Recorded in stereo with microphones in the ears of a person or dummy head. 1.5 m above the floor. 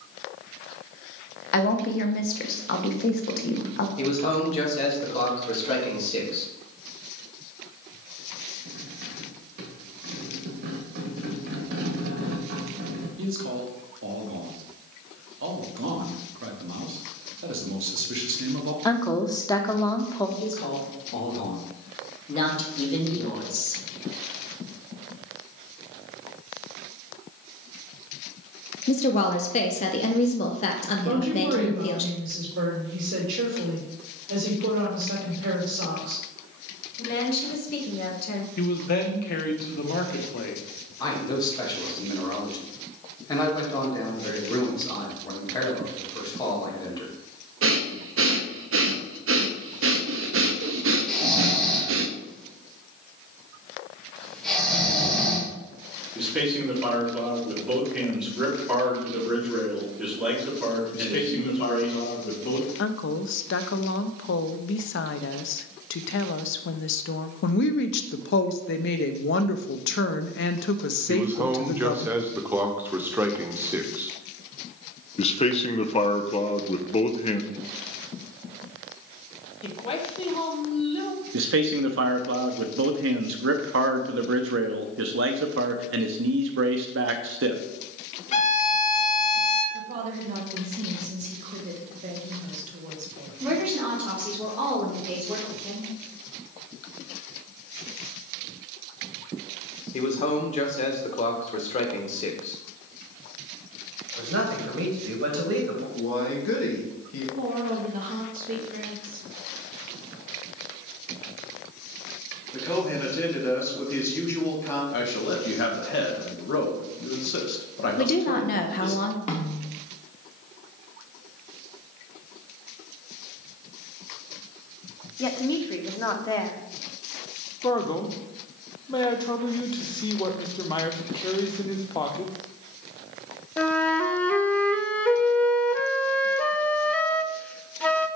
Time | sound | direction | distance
1.5 | a woman speaking | 55° left (ahead or behind) | 0.8 m
4.0 | a man speaking | 35° left (ahead or behind) | 2.5 m
8.7 | cutlery clinking | 50° right (ahead or behind) | 1.2 m
13.2 | a man speaking | 75° right (ahead or behind) | 1.2 m
18.9 | a woman speaking | 20° left (ahead or behind) | 0.6 m
20.4 | a man speaking | 70° left (ahead or behind) | 2 m
22.3 | a woman speaking | 35° left (ahead or behind) | 3 m
28.9 | a woman speaking | 35° left (ahead or behind) | 0.5 m
31.1 | a woman speaking | 75° right (ahead or behind) | 2.5 m
37.0 | a woman speaking | 55° left (ahead or behind) | 2 m
38.6 | a man speaking | 55° left (ahead or behind) | 1.0 m
41.0 | a man speaking | 20° left (ahead or behind) | 2 m
47.6 | breathing | 70° right (ahead or behind) | 0.6 m
51.1 | snoring | centre (ahead or behind) | 1.6 m
56.1 | a man speaking | 5° right (ahead or behind) | 3.5 m
60.9 | a man speaking | 65° left (ahead or behind) | 2.5 m
62.8 | a woman speaking | 65° left (ahead or behind) | 0.5 m
67.4 | a woman speaking | 65° left (ahead or behind) | 0.5 m
71.1 | a man speaking | 10° right (ahead or behind) | 0.7 m
75.2 | a man speaking | 35° left (ahead or behind) | 0.6 m
79.6 | a woman speaking | 30° left (ahead or behind) | 1.3 m
81.3 | a man speaking | 70° right (ahead or behind) | 0.6 m
88.3 | a violin | 35° left (ahead or behind) | 0.5 m
89.7 | a woman speaking | 45° right (ahead or behind) | 1.5 m
93.4 | a woman speaking | 10° right (ahead or behind) | 2.5 m
99.9 | a man speaking | 40° left (ahead or behind) | 1.0 m
104.2 | a man speaking | 80° right | 2.0 m
106.0 | a man speaking | 85° left | 1.4 m
107.3 | a woman speaking | 50° right (ahead or behind) | 1.9 m
112.5 | a man speaking | 15° left (ahead or behind) | 2.5 m
114.9 | a man speaking | 65° left (ahead or behind) | 1.3 m
118.0 | a woman speaking | 55° left (ahead or behind) | 0.8 m
119.3 | a snare drum | 40° left (ahead or behind) | 1.0 m
125.2 | a woman speaking | 20° left (ahead or behind) | 0.7 m
127.6 | a man speaking | 20° left (ahead or behind) | 0.7 m
133.6 | a flute | 5° left (ahead or behind) | 0.5 m